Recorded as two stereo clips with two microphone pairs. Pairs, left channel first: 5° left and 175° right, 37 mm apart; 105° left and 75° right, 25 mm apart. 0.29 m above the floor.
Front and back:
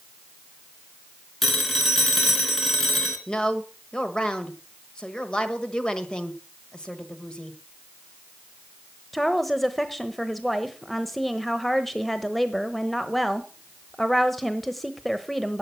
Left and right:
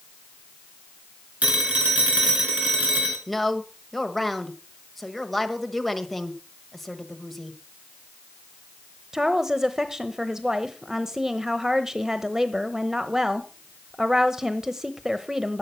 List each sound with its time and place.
1.4 s a phone ringing: 80° right, 3 m
3.3 s a woman speaking: 25° left, 1.3 m
9.1 s a woman speaking: 75° right, 0.9 m